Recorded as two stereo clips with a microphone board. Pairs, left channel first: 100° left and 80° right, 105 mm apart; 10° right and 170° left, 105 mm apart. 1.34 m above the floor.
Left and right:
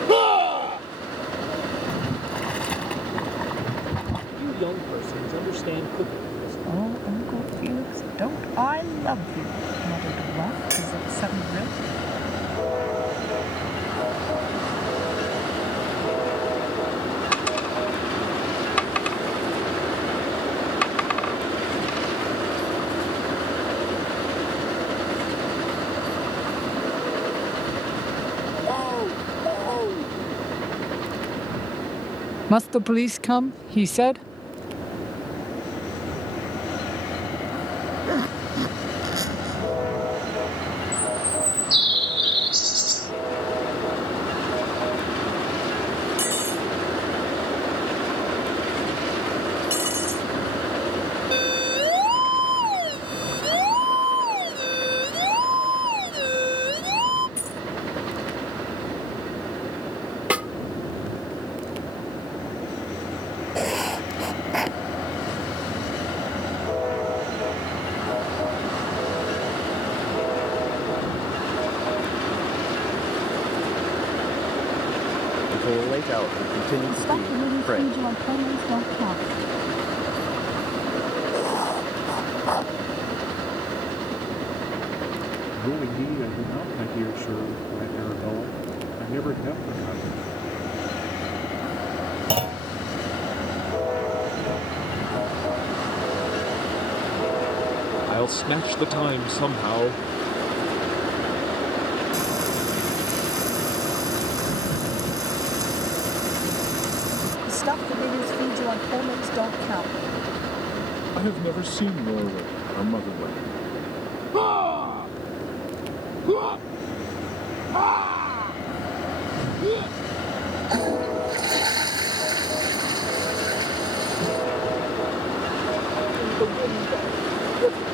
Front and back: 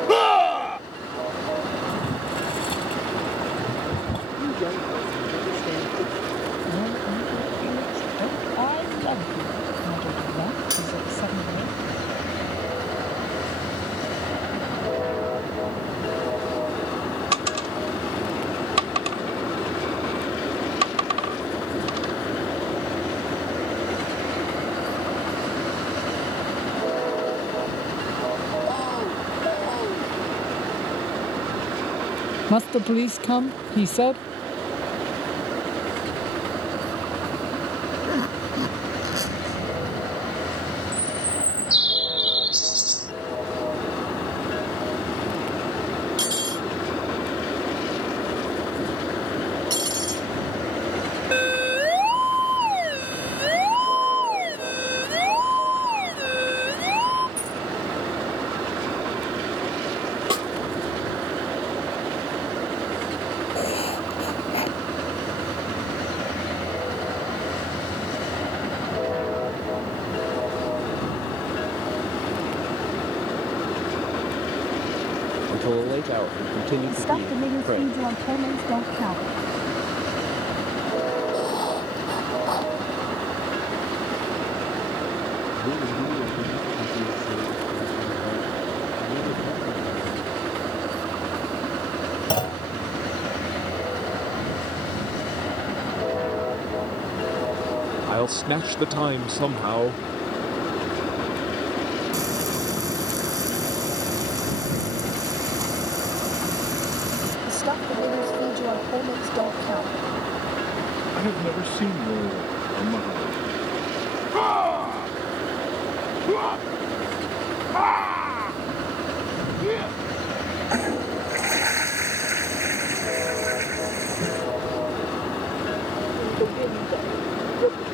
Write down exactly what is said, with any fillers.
Young persons understand cooking. Oh, oh, yes. Don't I love you? Muttered Walt as a sudden thrill. Must the police come? He said. Until a late hour, we continue to Stop the meeting feed you on promos don't count. I'll snatch the time somehow. Stuff the videos feed you on payments don't count. I have never seen Norway or Motherland. Ah! Ah! Ah! Yeah! The window.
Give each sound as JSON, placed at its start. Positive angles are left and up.
{"t": 0.1, "sound": "a scream", "azimuth_deg": -105}
{"t": 1.9, "sound": "boiling", "azimuth_deg": 20}
{"t": 4.4, "sound": "a man speaking", "azimuth_deg": -80}
{"t": 6.7, "sound": "a woman speaking", "azimuth_deg": -10}
{"t": 10.7, "sound": "cutlery clinking", "azimuth_deg": -140}
{"t": 17.3, "sound": "a dropped coin", "azimuth_deg": 175}
{"t": 28.7, "sound": "a bird", "azimuth_deg": 25}
{"t": 32.5, "sound": "a man speaking", "azimuth_deg": 10}
{"t": 38.1, "sound": "a zipper", "azimuth_deg": -135}
{"t": 40.9, "sound": "a bird", "azimuth_deg": -115}
{"t": 46.2, "sound": "cutlery clinking", "azimuth_deg": -145}
{"t": 51.3, "sound": "a siren", "azimuth_deg": -115}
{"t": 57.4, "sound": "keys jangling", "azimuth_deg": 35}
{"t": 60.3, "sound": "a snare drum", "azimuth_deg": -155}
{"t": 63.5, "sound": "writing", "azimuth_deg": 10}
{"t": 75.5, "sound": "a man speaking", "azimuth_deg": 170}
{"t": 76.9, "sound": "a woman speaking", "azimuth_deg": -125}
{"t": 81.3, "sound": "writing", "azimuth_deg": 35}
{"t": 85.5, "sound": "a man speaking", "azimuth_deg": 35}
{"t": 92.3, "sound": "a clunk", "azimuth_deg": -55}
{"t": 98.1, "sound": "a man speaking", "azimuth_deg": 130}
{"t": 102.1, "sound": "frying", "azimuth_deg": -135}
{"t": 107.5, "sound": "a woman speaking", "azimuth_deg": -140}
{"t": 111.2, "sound": "a man speaking", "azimuth_deg": 65}
{"t": 114.3, "sound": "a scream", "azimuth_deg": -115}
{"t": 120.7, "sound": "a toilet flushing", "azimuth_deg": -130}
{"t": 126.2, "sound": "a woman speaking", "azimuth_deg": -10}